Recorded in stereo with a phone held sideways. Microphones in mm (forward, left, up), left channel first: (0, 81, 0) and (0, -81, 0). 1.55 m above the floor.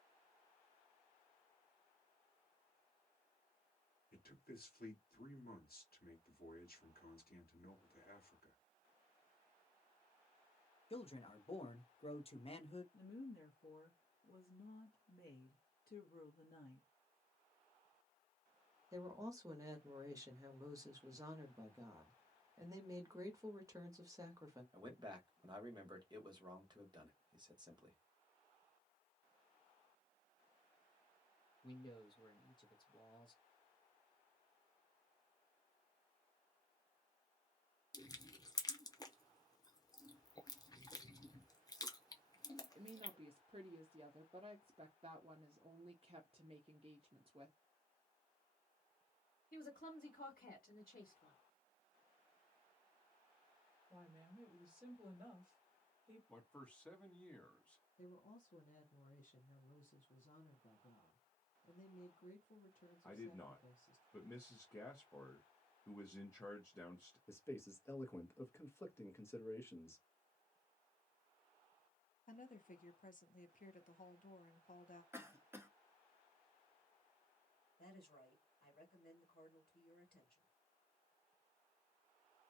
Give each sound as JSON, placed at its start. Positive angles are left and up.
{"t": 4.1, "sound": "a man speaking", "side_deg": 80, "distance_m": 1.5}
{"t": 10.9, "sound": "a man speaking", "side_deg": 40, "distance_m": 0.7}
{"t": 12.9, "sound": "a woman speaking", "side_deg": 70, "distance_m": 0.9}
{"t": 18.9, "sound": "a woman speaking", "side_deg": -20, "distance_m": 1.0}
{"t": 24.7, "sound": "a man speaking", "side_deg": -30, "distance_m": 1.1}
{"t": 31.6, "sound": "a man speaking", "side_deg": 30, "distance_m": 0.8}
{"t": 37.9, "sound": "crushing", "side_deg": 25, "distance_m": 0.6}
{"t": 42.8, "sound": "a woman speaking", "side_deg": -40, "distance_m": 0.6}
{"t": 49.5, "sound": "a woman speaking", "side_deg": 75, "distance_m": 1.5}
{"t": 53.9, "sound": "a woman speaking", "side_deg": -10, "distance_m": 1.3}
{"t": 56.3, "sound": "a man speaking", "side_deg": 10, "distance_m": 1.0}
{"t": 58.0, "sound": "a woman speaking", "side_deg": 55, "distance_m": 0.8}
{"t": 63.0, "sound": "a man speaking", "side_deg": 15, "distance_m": 0.7}
{"t": 67.3, "sound": "a man speaking", "side_deg": 15, "distance_m": 0.8}
{"t": 72.3, "sound": "a woman speaking", "side_deg": 55, "distance_m": 0.7}
{"t": 75.1, "sound": "a cough", "side_deg": -15, "distance_m": 0.6}
{"t": 77.8, "sound": "a woman speaking", "side_deg": 75, "distance_m": 1.6}